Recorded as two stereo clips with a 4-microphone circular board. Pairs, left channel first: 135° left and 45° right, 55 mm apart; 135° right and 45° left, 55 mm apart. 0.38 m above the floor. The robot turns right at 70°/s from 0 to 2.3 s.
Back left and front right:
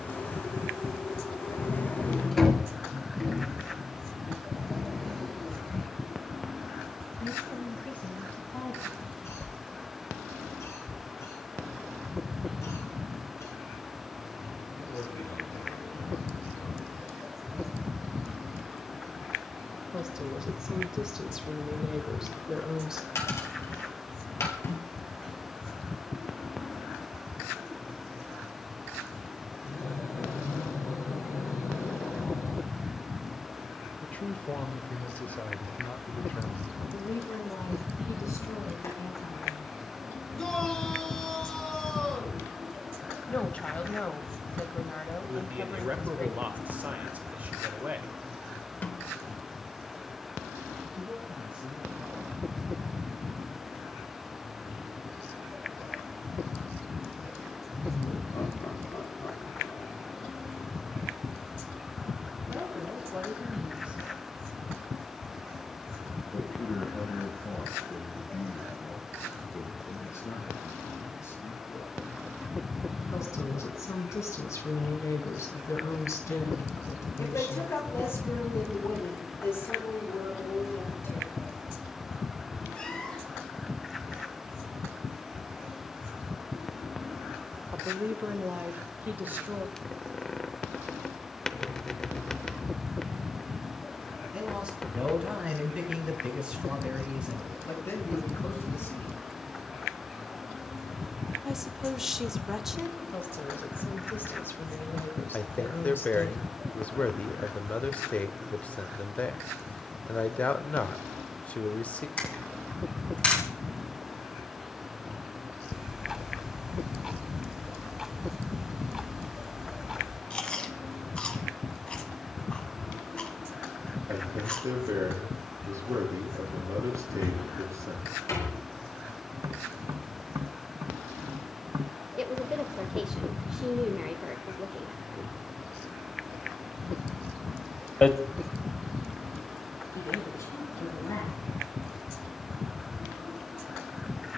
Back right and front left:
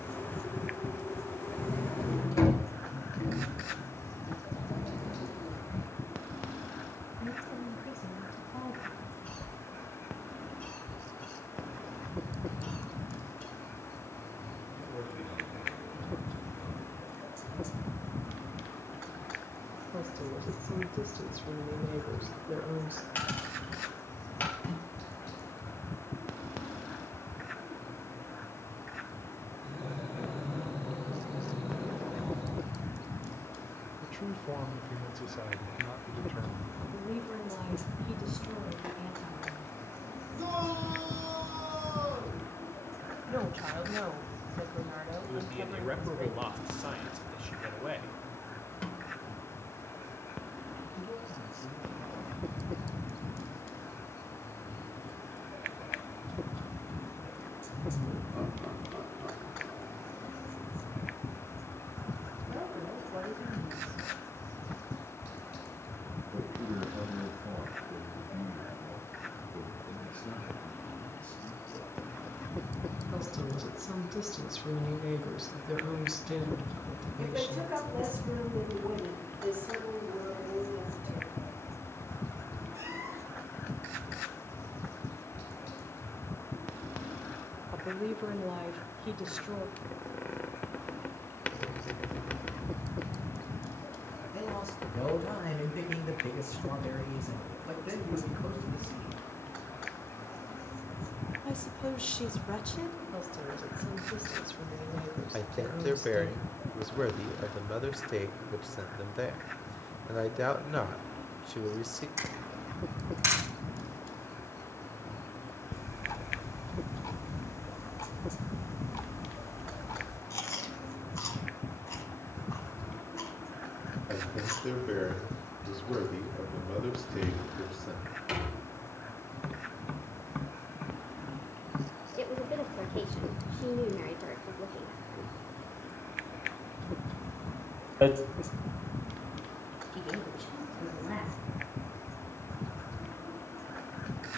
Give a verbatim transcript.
Question, was it some distance from the neighbors, their own side? The true form of human society cannot be determined. The believer lies, he destroyed the anti-man. No! No, child, no, said Bernardo. It was the irreparable loss to science if they should get away. Well, Bill, what is your news? Well, Peter had no thought that it would be that way, but it's not that we can't speak well. Question, was it some distance from any neighbors of their own standard of cultivation? If they took up less room than the women, they certainly were more necessary. A believer in life, he destroyed. They lost no time in picking the biggest strawberries, and but then we would be close to the sea. I suppose she's wretched? Helston was at some distance from their neighbors. I think their bearing was worthy of the mother state which sent them there, and I doubt not she will receive. I think their bearing was worthy of the mother state which sent them. It was a bit of flirtation. She knew Mary Burke was looking at them. But he gave the truth to the last.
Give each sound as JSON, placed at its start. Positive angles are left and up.
{"t": 1.5, "sound": "a sliding door", "azimuth_deg": 165, "distance_m": 3.0}
{"t": 7.2, "sound": "a woman speaking", "azimuth_deg": -165, "distance_m": 4.5}
{"t": 9.2, "sound": "a cough", "azimuth_deg": 160, "distance_m": 3.5}
{"t": 14.7, "sound": "a man speaking", "azimuth_deg": 175, "distance_m": 9.0}
{"t": 19.9, "sound": "a woman speaking", "azimuth_deg": 25, "distance_m": 1.3}
{"t": 23.1, "sound": "a dropped coin", "azimuth_deg": 170, "distance_m": 3.5}
{"t": 24.6, "sound": "a snare drum", "azimuth_deg": 170, "distance_m": 9.0}
{"t": 29.6, "sound": "breathing", "azimuth_deg": 130, "distance_m": 7.0}
{"t": 34.0, "sound": "a man speaking", "azimuth_deg": 150, "distance_m": 1.1}
{"t": 36.8, "sound": "a woman speaking", "azimuth_deg": 150, "distance_m": 3.5}
{"t": 38.8, "sound": "boiling", "azimuth_deg": 110, "distance_m": 7.0}
{"t": 40.4, "sound": "a shout", "azimuth_deg": 55, "distance_m": 6.0}
{"t": 43.3, "sound": "a woman speaking", "azimuth_deg": 75, "distance_m": 1.8}
{"t": 45.3, "sound": "a man speaking", "azimuth_deg": -15, "distance_m": 1.2}
{"t": 48.8, "sound": "a snare drum", "azimuth_deg": 165, "distance_m": 1.3}
{"t": 50.8, "sound": "a man speaking", "azimuth_deg": -105, "distance_m": 2.5}
{"t": 57.8, "sound": "laughter", "azimuth_deg": 120, "distance_m": 4.5}
{"t": 62.5, "sound": "a woman speaking", "azimuth_deg": 20, "distance_m": 5.0}
{"t": 66.2, "sound": "a man speaking", "azimuth_deg": 65, "distance_m": 6.5}
{"t": 69.8, "sound": "a man speaking", "azimuth_deg": 160, "distance_m": 7.0}
{"t": 73.1, "sound": "a woman speaking", "azimuth_deg": 125, "distance_m": 4.0}
{"t": 77.2, "sound": "a woman speaking", "azimuth_deg": 95, "distance_m": 8.5}
{"t": 82.7, "sound": "a cat meowing", "azimuth_deg": 60, "distance_m": 3.5}
{"t": 87.7, "sound": "a woman speaking", "azimuth_deg": -20, "distance_m": 1.7}
{"t": 89.8, "sound": "a squeak", "azimuth_deg": -150, "distance_m": 0.8}
{"t": 94.3, "sound": "a man speaking", "azimuth_deg": -110, "distance_m": 3.0}
{"t": 97.7, "sound": "a man speaking", "azimuth_deg": 100, "distance_m": 5.5}
{"t": 101.5, "sound": "a woman speaking", "azimuth_deg": -115, "distance_m": 1.1}
{"t": 103.1, "sound": "a woman speaking", "azimuth_deg": 100, "distance_m": 1.7}
{"t": 105.3, "sound": "a man speaking", "azimuth_deg": 120, "distance_m": 0.9}
{"t": 112.2, "sound": "a camera shutter", "azimuth_deg": 70, "distance_m": 6.5}
{"t": 115.7, "sound": "ticking", "azimuth_deg": -125, "distance_m": 0.5}
{"t": 120.3, "sound": "chewing", "azimuth_deg": -155, "distance_m": 1.8}
{"t": 124.1, "sound": "a man speaking", "azimuth_deg": -50, "distance_m": 7.0}
{"t": 127.1, "sound": "a cupboard door", "azimuth_deg": 120, "distance_m": 7.5}
{"t": 129.3, "sound": "tapping", "azimuth_deg": -55, "distance_m": 0.7}
{"t": 132.2, "sound": "a woman speaking", "azimuth_deg": -115, "distance_m": 1.0}
{"t": 138.0, "sound": "hammering", "azimuth_deg": 65, "distance_m": 1.3}
{"t": 139.9, "sound": "a woman speaking", "azimuth_deg": 135, "distance_m": 6.5}